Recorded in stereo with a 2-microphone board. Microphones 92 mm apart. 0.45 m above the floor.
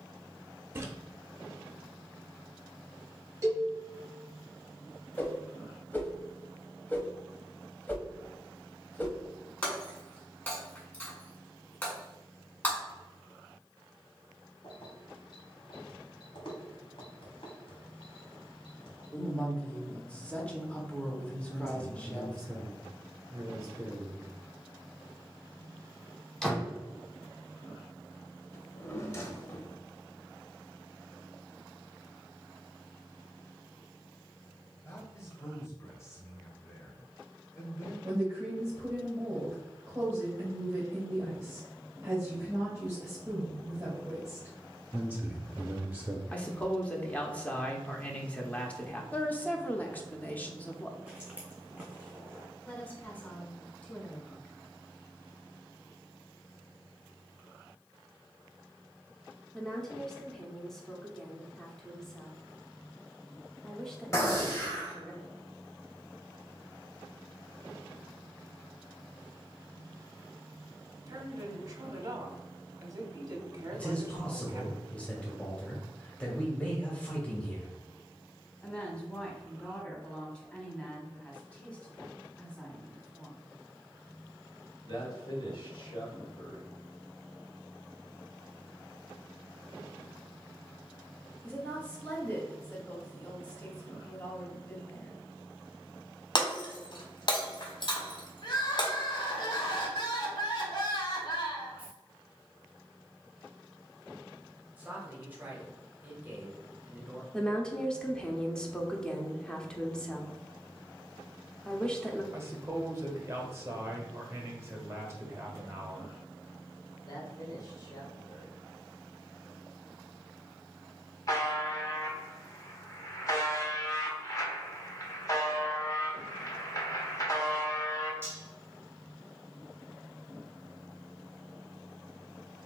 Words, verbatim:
The monkey in such an uproar with his cries and shouts. That is bird's breast sitting up there. When the cream is put in a mold, close it and move it in the ice, as you cannot use a spoon without waste. I suppose that the outside our innings had lasted half. There are several explanations of what. Let us pass on to another book. The mountaineer's companion spoke again, half to himself. I wish that I could remember. Turned and trotted off. It is possible, he said to Walter, that we may have fighting here. A man's wife and daughter belong to any man who has tasted them, as I am informed. That finished Schaffenburg. Is it not splendid, said both the old statesmen who had already been there. Softly he tried it. It gave. The door. The mountaineer's companion spoke again, half to himself. I wish that... I suppose at the outside our innings had lasted half an hour. That finished Schaffenburg.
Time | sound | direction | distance
0.8 | a splash | 25° right (ahead or behind) | 0.8 m
3.4 | a cowbell | 35° right (ahead or behind) | 2 m
5.2 | a whoosh | 20° left (ahead or behind) | 0.9 m
9.6 | breaking glass | 15° left (ahead or behind) | 1.8 m
14.6 | keys jangling | 65° left (ahead or behind) | 2 m
19.1 | a woman speaking | 15° left (ahead or behind) | 1.2 m
21.5 | a man speaking | 35° right (ahead or behind) | 1.3 m
26.4 | a door slam | 5° left (ahead or behind) | 1.2 m
28.5 | a drawer | 30° left (ahead or behind) | 0.9 m
34.9 | a man speaking | 35° left (ahead or behind) | 2.0 m
38.0 | a woman speaking | 30° right (ahead or behind) | 1.8 m
44.9 | a man speaking | 20° right (ahead or behind) | 0.7 m
46.3 | a man speaking | 15° left (ahead or behind) | 0.9 m
49.1 | a woman speaking | 20° left (ahead or behind) | 0.7 m
51.1 | footsteps | 10° right (ahead or behind) | 2 m
52.6 | a woman speaking | 15° left (ahead or behind) | 1.4 m
59.5 | a woman speaking | 5° left (ahead or behind) | 0.8 m
64.1 | a gunshot | 30° left (ahead or behind) | 1.9 m
71.1 | a woman speaking | 40° right (ahead or behind) | 1.0 m
73.7 | a man speaking | 15° left (ahead or behind) | 1.2 m
78.6 | a woman speaking | 15° left (ahead or behind) | 1.7 m
84.9 | a man speaking | 55° left (ahead or behind) | 2 m
91.4 | a woman speaking | 15° left (ahead or behind) | 1.7 m
96.3 | breaking glass | 55° left (ahead or behind) | 1.4 m
98.4 | crying | 55° left (ahead or behind) | 1.2 m
101.8 | a dropped coin | 15° right (ahead or behind) | 2 m
104.8 | a man speaking | 20° right (ahead or behind) | 1.4 m
107.3 | a woman speaking | 10° left (ahead or behind) | 0.7 m
112.3 | a man speaking | 30° right (ahead or behind) | 1.3 m
117.0 | a man speaking | 50° left (ahead or behind) | 1.6 m
121.3 | a buzzer | 40° left (ahead or behind) | 1.1 m
128.2 | cutlery clinking | 25° right (ahead or behind) | 1.6 m